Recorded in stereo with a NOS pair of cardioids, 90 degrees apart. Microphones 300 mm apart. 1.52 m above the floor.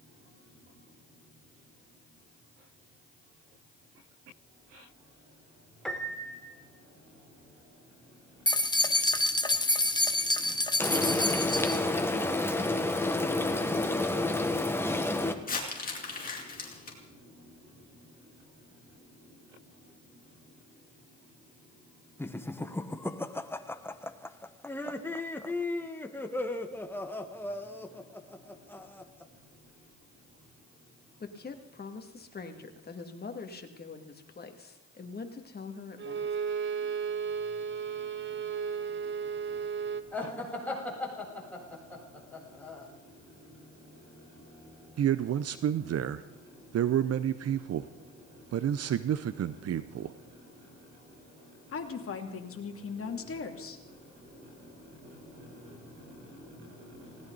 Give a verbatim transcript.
The kid promised the stranger that his mother should go in his place, and went to tell her at once. He had once been there. There were many people, but insignificant people. How'd you find things when you came downstairs?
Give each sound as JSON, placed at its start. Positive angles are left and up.
{"t": 5.8, "sound": "a piano", "azimuth_deg": 0, "distance_m": 3.5}
{"t": 8.5, "sound": "keys jangling", "azimuth_deg": 15, "distance_m": 1.3}
{"t": 10.8, "sound": "frying", "azimuth_deg": 10, "distance_m": 1.6}
{"t": 15.5, "sound": "crumpling", "azimuth_deg": 30, "distance_m": 5.0}
{"t": 22.2, "sound": "laughter", "azimuth_deg": 10, "distance_m": 1.5}
{"t": 24.6, "sound": "laughter", "azimuth_deg": 5, "distance_m": 1.6}
{"t": 31.2, "sound": "a woman speaking", "azimuth_deg": 30, "distance_m": 2.5}
{"t": 36.0, "sound": "a violin", "azimuth_deg": -40, "distance_m": 1.2}
{"t": 40.1, "sound": "laughter", "azimuth_deg": 5, "distance_m": 9.5}
{"t": 45.0, "sound": "a man speaking", "azimuth_deg": -55, "distance_m": 0.7}
{"t": 51.7, "sound": "a woman speaking", "azimuth_deg": 45, "distance_m": 2.5}